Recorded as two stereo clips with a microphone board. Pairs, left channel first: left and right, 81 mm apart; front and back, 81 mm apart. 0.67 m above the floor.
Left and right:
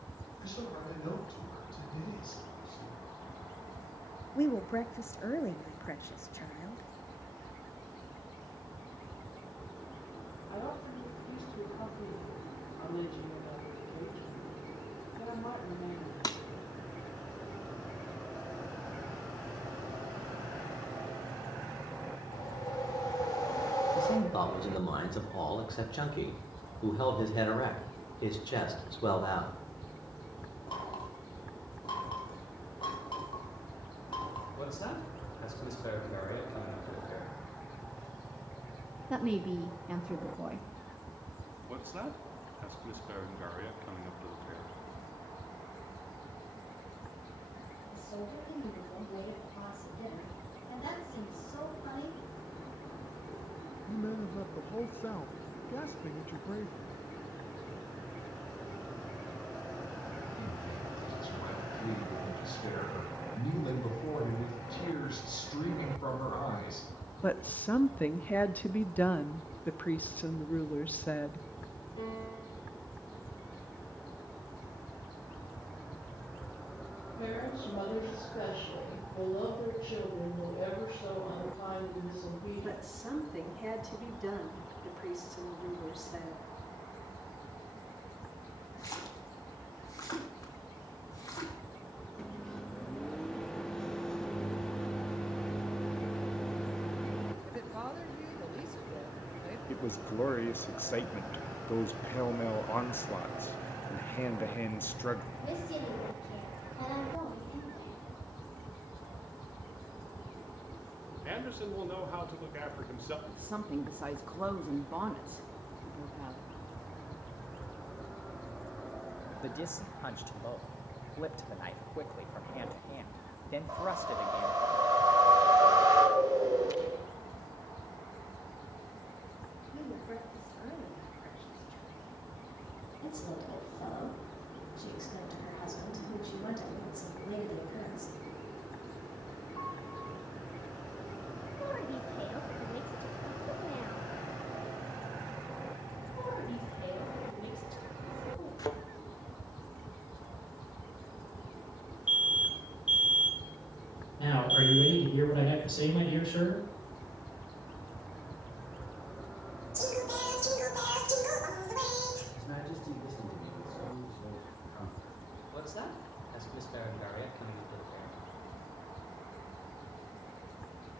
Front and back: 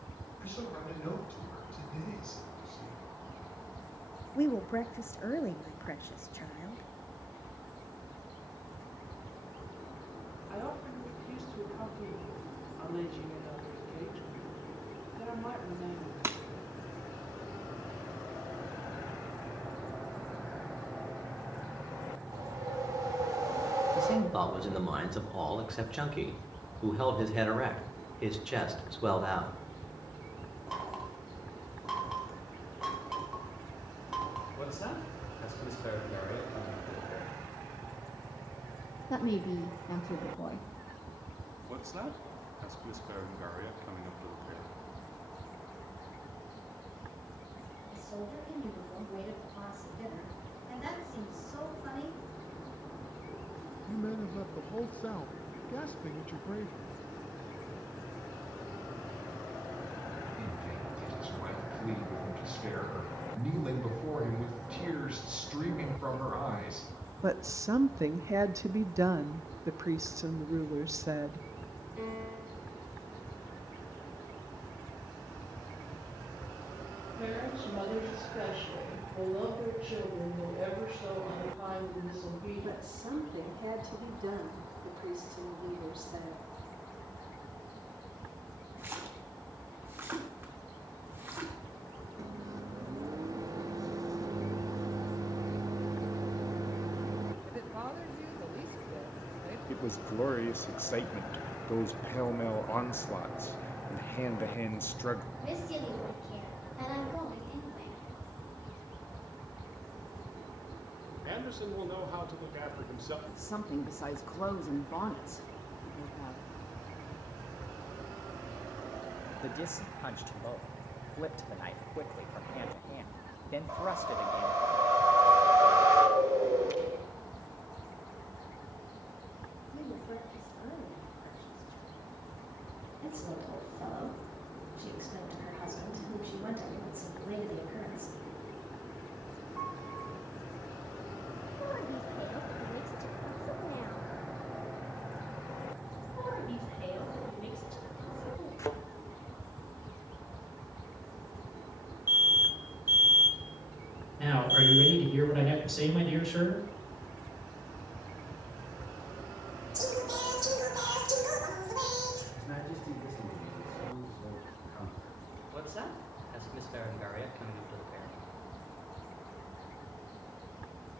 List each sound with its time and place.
0.4 s a man speaking: 60° left, 8 m; by 3.0 s 85° left, 8 m
4.3 s a woman speaking: 45° left, 0.8 m
10.5 s a woman speaking: 95° left, 7 m
16.2 s breaking glass: 125° left, 0.7 m
22.3 s a whoosh: 130° left, 2.5 m
24.0 s a man speaking: 100° left, 2.5 m
30.7 s knocking: 95° left, 3 m
34.6 s a man speaking: 50° left, 3 m
39.1 s a woman speaking: 15° right, 0.8 m
41.7 s a man speaking: 145° right, 1.7 m
47.9 s a woman speaking: 95° left, 8.5 m
53.9 s a man speaking: 55° left, 0.6 m
60.4 s a man speaking: 105° left, 5.5 m
67.2 s a woman speaking: 150° left, 0.7 m
72.0 s a piano: 110° left, 10 m
77.2 s a woman speaking: 110° left, 5 m
82.6 s a woman speaking: 175° right, 5.5 m
88.8 s a splash: 125° left, 2.5 m
92.2 s a microwave: 170° left, 0.6 m
97.5 s a woman speaking: 155° right, 1.1 m
99.7 s a man speaking: 45° left, 0.7 m
105.4 s a woman speaking: 95° left, 8.5 m
111.2 s a man speaking: 155° right, 2.0 m
113.3 s a woman speaking: 35° right, 0.9 m
119.4 s a man speaking: 45° left, 0.8 m
123.7 s a whoosh: 135° right, 2.5 m
129.7 s a woman speaking: 15° left, 4.5 m
133.0 s a woman speaking: 115° left, 5.5 m
139.6 s a piano: 105° left, 9 m
141.6 s a woman speaking: 30° left, 0.8 m
146.2 s a woman speaking: 75° left, 6 m
148.6 s a thud: 50° left, 0.9 m
152.1 s an alarm: 150° right, 1.3 m
154.2 s a man speaking: 85° left, 9 m
159.7 s singing: 150° right, 4 m
162.3 s a man speaking: 60° left, 8.5 m
165.5 s a man speaking: 115° left, 3.5 m